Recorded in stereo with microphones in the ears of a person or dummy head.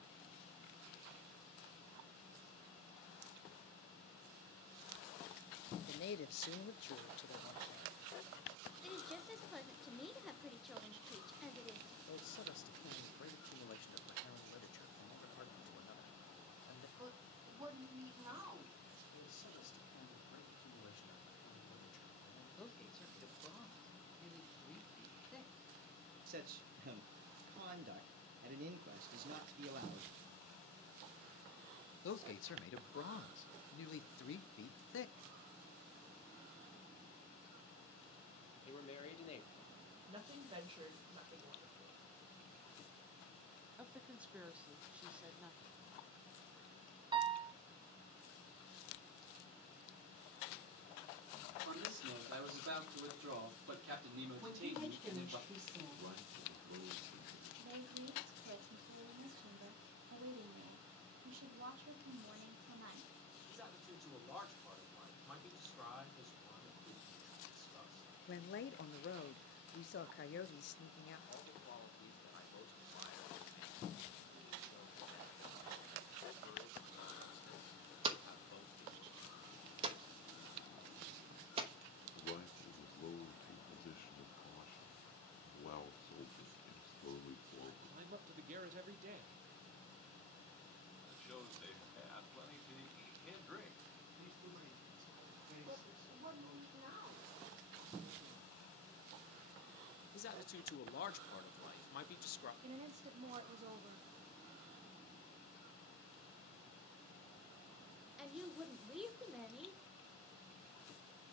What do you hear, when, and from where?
5.9 s a man speaking: 55° left (ahead or behind), 0.7 m
8.8 s a woman speaking: centre (ahead or behind), 1.0 m
12.1 s a man speaking: 75° left (ahead or behind), 1.0 m
17.0 s a woman speaking: 20° right (ahead or behind), 2.5 m
19.1 s a man speaking: 75° left (ahead or behind), 2 m
22.6 s a man speaking: centre (ahead or behind), 1.1 m
26.3 s a man speaking: 55° right (ahead or behind), 0.9 m
32.0 s a man speaking: 65° left (ahead or behind), 0.8 m
38.6 s a man speaking: 35° left (ahead or behind), 1.1 m
40.1 s a woman speaking: 30° right (ahead or behind), 1.8 m
43.8 s a woman speaking: 5° right (ahead or behind), 0.5 m
47.1 s a piano: 25° right (ahead or behind), 0.7 m
51.6 s a man speaking: 75° right (ahead or behind), 3.5 m
54.4 s a woman speaking: 15° right (ahead or behind), 2.5 m
55.9 s a man speaking: 80° right, 1.9 m
57.6 s a woman speaking: 75° right (ahead or behind), 1.5 m
63.5 s a man speaking: 5° left (ahead or behind), 2.5 m
68.3 s a woman speaking: 55° left (ahead or behind), 0.6 m
71.3 s a man speaking: 70° left (ahead or behind), 1.2 m
78.0 s hammering: 35° right (ahead or behind), 0.9 m
82.2 s a man speaking: 55° left (ahead or behind), 0.9 m
87.7 s a man speaking: 45° right (ahead or behind), 0.6 m
91.0 s a man speaking: 5° left (ahead or behind), 2.5 m
94.2 s a man speaking: 45° right (ahead or behind), 3 m
95.7 s a woman speaking: 45° right (ahead or behind), 3.5 m
100.1 s a man speaking: 50° left (ahead or behind), 0.7 m
102.6 s a woman speaking: 35° right (ahead or behind), 0.6 m
108.2 s a woman speaking: 5° right (ahead or behind), 1.1 m